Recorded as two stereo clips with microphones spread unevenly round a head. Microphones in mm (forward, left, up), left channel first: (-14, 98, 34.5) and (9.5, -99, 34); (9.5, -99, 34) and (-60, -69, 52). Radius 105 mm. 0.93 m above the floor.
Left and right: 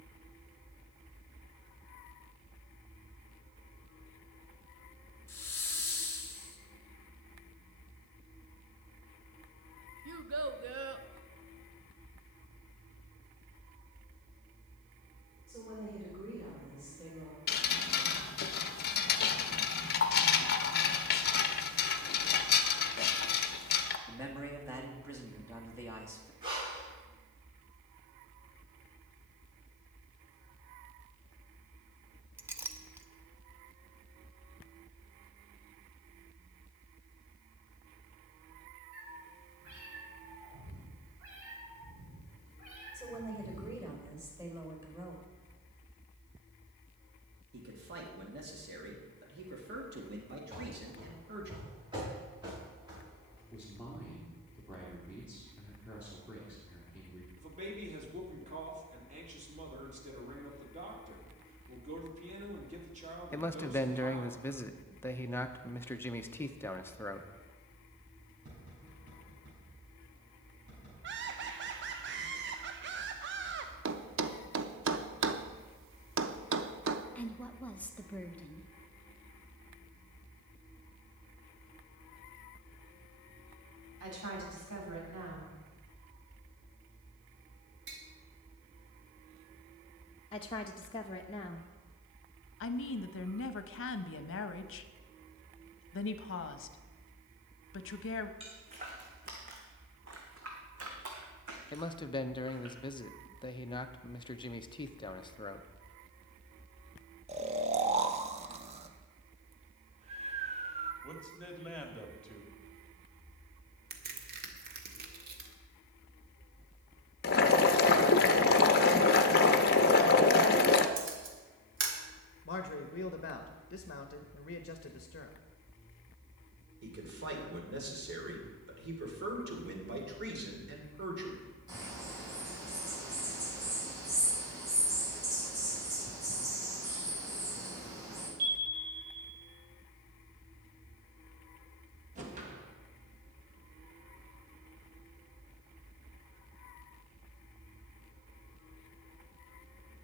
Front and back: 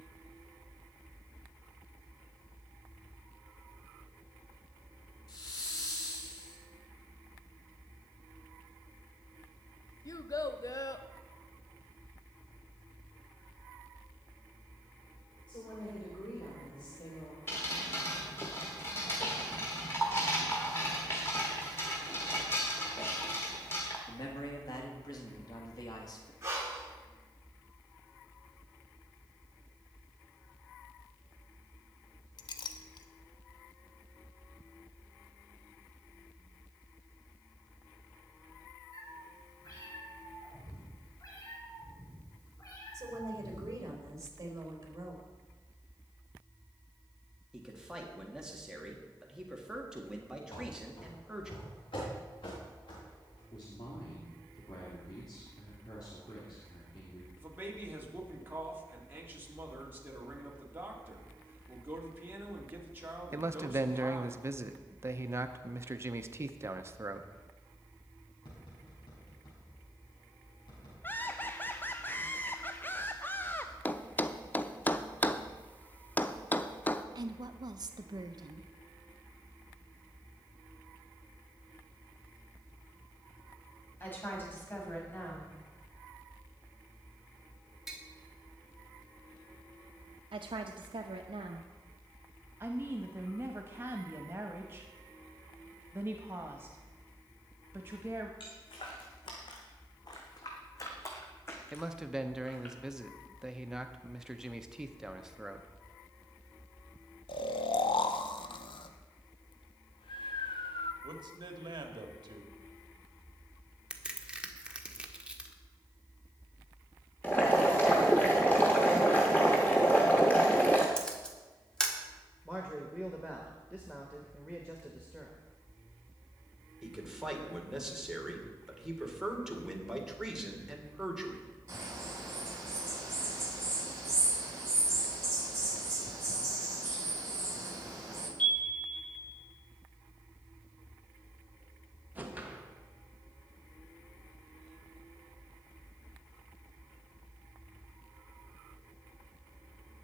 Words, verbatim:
You go, girl. So when they had agreed on this, they were... The memory of that imprisonment under the ice. So when they had agreed on this, they lowered the rope. He could fight when necessary, but he preferred to win by treason and perjury. Was mine, the bride repeats, and the parasol breaks in her angry. If a baby has whooping cough, an anxious mother, instead of ringing up the doctor, will go to the piano and give the child... It must have been during this visit that he knocked Mister Jimmy's teeth down his throat. And what was the burden? I try to discover it now. I try to discover it now. I mean that there never can be a marriage. Then he paused. But Tregear... It must have been during this visit that he knocked Mister Jimmy's teeth down his throat. What's Ned Land up to? Marjorie wheeled him out, dismounted, and readjusted the stirrup. He could fight when necessary, but he preferred to win by treason and perjury.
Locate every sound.
5.3 s a hiss: 15° left, 1.6 m
10.1 s a child speaking: 65° right, 1.0 m
15.5 s a woman speaking: 20° right, 3.5 m
17.5 s dripping: 50° left, 0.9 m
24.1 s a man speaking: 5° right, 2 m
26.4 s breathing: 150° right, 3 m
32.4 s a clink: 5° right, 0.6 m
38.9 s a cat meowing: 55° right, 6.5 m
42.9 s a woman speaking: 160° right, 3.5 m
47.5 s a man speaking: 120° right, 1.8 m
50.5 s running footsteps: 20° right, 7 m; by 53.4 s 10° right, 6 m
53.5 s a man speaking: straight ahead, 3 m
57.4 s a man speaking: 135° right, 3 m
63.3 s a man speaking: 155° left, 0.7 m
68.5 s tapping: 30° right, 6.5 m
71.0 s laughter: 75° right, 0.7 m
73.8 s a thud: 95° right, 0.6 m
77.2 s a woman speaking: 175° left, 0.7 m
84.0 s a woman speaking: 85° right, 5 m
87.9 s tapping: 115° right, 2 m
90.3 s a woman speaking: 160° left, 0.7 m
92.6 s a woman speaking: 85° left, 0.9 m
98.4 s footsteps: 20° right, 3 m; by 102.7 s 100° right, 3.5 m
101.7 s a man speaking: 55° left, 0.7 m
107.3 s snoring: 25° right, 0.7 m
111.0 s a man speaking: straight behind, 1.8 m
113.9 s a crack: 130° right, 1.5 m
117.2 s boiling: 55° left, 0.8 m
121.0 s a camera shutter: 100° right, 2 m
122.5 s a man speaking: 55° left, 0.9 m
126.8 s a man speaking: 120° right, 3 m
131.7 s a bird: 155° right, 7 m
138.4 s a chime: 95° right, 5.5 m
142.2 s a whoosh: 130° right, 1.7 m